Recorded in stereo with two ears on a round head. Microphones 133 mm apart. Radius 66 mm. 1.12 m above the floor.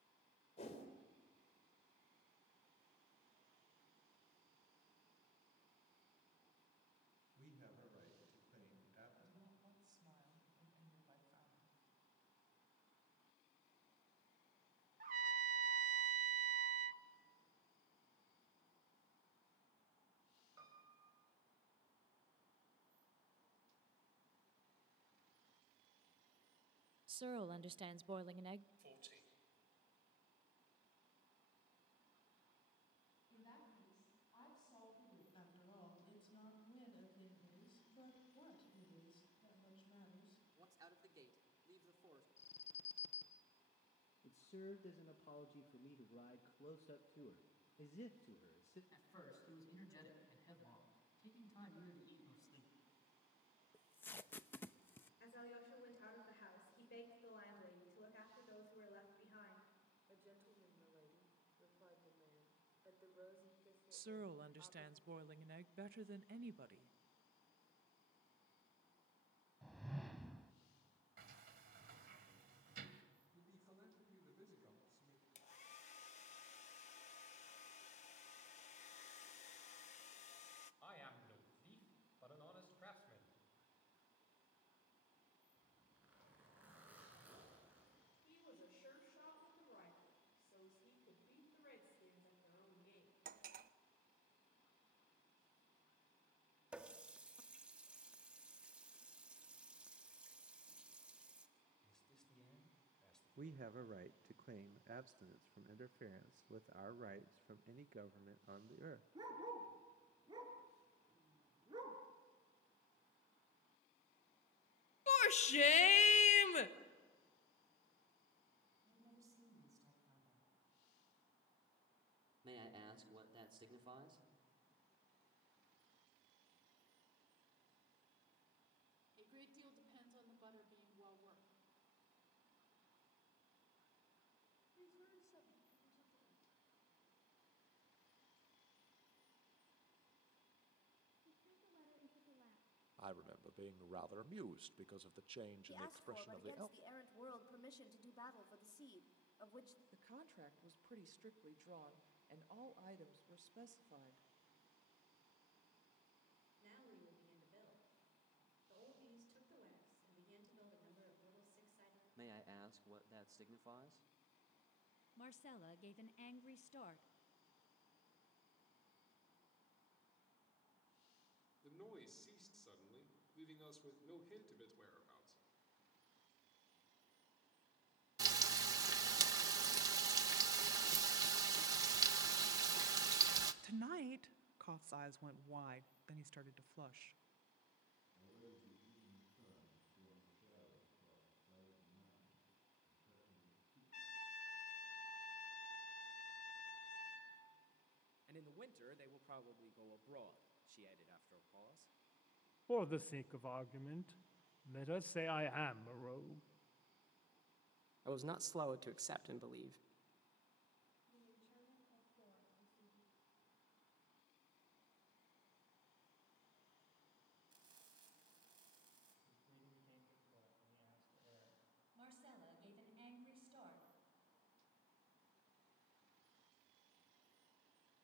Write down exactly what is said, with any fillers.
We have a right to claim after. Do not once smile and end your life out. Cyril understands boiling an egg. Forty. In that case, I've solved the riddle. After all, it's not when a thing is, but what it is that much matters. Once out of the gate, leave the forest. It served as an apology for me to ride close up to her, as if to her. Sit- At first, it was energetic and headlong, taking time neither to eat nor sleep. As Alyosha went out of the house, he begged the landlady to look after those who were left behind. A gentleman, my lady, replied the man, but the rosy kisses... Cyril understands boiling an egg better than anybody. The philanthropy of the Visigoths... I am no thief, but an honest craftsman. Was a sure shot with the rifle, so as he could beat the Redskins at their own game. Is this the end? We have a right to claim abstinence from interference with our rights from any government on the earth. For shame! May I ask what that signifies? A great deal depends on the butter being well worked. It's very simple. I remember being rather amused because of the change he in the expression for, of the elf. The errant world permission to do battle for the seed, of which the contract was pretty strictly drawn, and all items were specified. Now we will begin to build. The old bees took the wax and began to build a number of little six-sided... May I ask what that signifies? Marcella gave an angry start. The noise ceased suddenly, leaving us with no hint of its whereabouts. Tonight, Koth's eyes went wide, then he started to flush. And in the winter, they will probably go abroad, she added after a pause. For the sake of argument, let us say I am a rogue. I was not slow to accept and believe. Marcella gave an angry start.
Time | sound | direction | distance
0.6 | a whoosh | 45° left (ahead or behind) | 4 m
7.3 | a man speaking | 55° right (ahead or behind) | 8 m
9.2 | a woman speaking | 30° right (ahead or behind) | 6 m
15.0 | a trumpet | 55° right (ahead or behind) | 1.1 m
20.6 | a piano | 25° right (ahead or behind) | 5 m
27.1 | a woman speaking | 35° right (ahead or behind) | 0.6 m
28.8 | a man speaking | 70° right (ahead or behind) | 5.5 m
33.3 | a woman speaking | 30° left (ahead or behind) | 8 m
35.3 | a woman speaking | 35° left (ahead or behind) | 7.5 m
40.6 | a man speaking | 25° right (ahead or behind) | 2.5 m
42.4 | an alarm | 45° left (ahead or behind) | 1.5 m
44.2 | a man speaking | 45° left (ahead or behind) | 1.5 m
48.9 | a man speaking | 25° left (ahead or behind) | 7.5 m
53.7 | tape being pulled | 15° left (ahead or behind) | 0.7 m
55.2 | a woman speaking | 80° left | 3.5 m
60.1 | a woman speaking | 15° right (ahead or behind) | 4.5 m
63.9 | a woman speaking | 65° right (ahead or behind) | 0.7 m
69.6 | a whoosh | centre (ahead or behind) | 1.3 m
71.2 | a sliding door | 65° right (ahead or behind) | 2 m
73.3 | a man speaking | 15° right (ahead or behind) | 5.5 m
75.3 | a hair dryer | 50° left (ahead or behind) | 0.9 m
80.8 | a man speaking | 10° left (ahead or behind) | 5.5 m
85.6 | a zipper | 10° right (ahead or behind) | 9.5 m
88.2 | a woman speaking | 75° left (ahead or behind) | 5 m
93.2 | cutlery clinking | 60° right (ahead or behind) | 0.9 m
96.7 | a running tap | 10° right (ahead or behind) | 1.5 m
101.8 | a man speaking | 5° left (ahead or behind) | 4 m
103.4 | a man speaking | 55° right (ahead or behind) | 0.6 m
109.2 | a dog barking | 30° right (ahead or behind) | 4 m
115.1 | a shout | 50° left (ahead or behind) | 1.3 m
118.8 | a woman speaking | 25° right (ahead or behind) | 8 m
122.4 | a man speaking | 35° right (ahead or behind) | 3.5 m
129.2 | a woman speaking | 35° right (ahead or behind) | 3.5 m
134.8 | a man speaking | 20° left (ahead or behind) | 4.5 m
141.2 | a woman speaking | 50° right (ahead or behind) | 2 m
143.0 | a man speaking | 35° right (ahead or behind) | 0.6 m
145.7 | a woman speaking | 25° left (ahead or behind) | 1.7 m
149.9 | a woman speaking | 55° right (ahead or behind) | 1.2 m
156.6 | a woman speaking | 60° right (ahead or behind) | 5 m
162.2 | a man speaking | 25° right (ahead or behind) | 1.1 m
165.2 | a woman speaking | 50° left (ahead or behind) | 0.6 m
171.6 | a man speaking | 5° left (ahead or behind) | 4 m
178.2 | frying | 25° right (ahead or behind) | 1.1 m
183.6 | a woman speaking | 60° right (ahead or behind) | 0.5 m
188.1 | a man speaking | 25° right (ahead or behind) | 8.5 m
193.9 | a trumpet | 55° left (ahead or behind) | 5.5 m
198.3 | a man speaking | 60° right (ahead or behind) | 1.0 m
202.7 | a woman speaking | 10° left (ahead or behind) | 0.6 m
208.1 | a man speaking | 25° right (ahead or behind) | 0.7 m
211.1 | a woman speaking | 40° left (ahead or behind) | 5.5 m
217.5 | frying | 30° right (ahead or behind) | 6.5 m
219.2 | a man speaking | 35° right (ahead or behind) | 5 m
221.9 | a woman speaking | 40° right (ahead or behind) | 7.5 m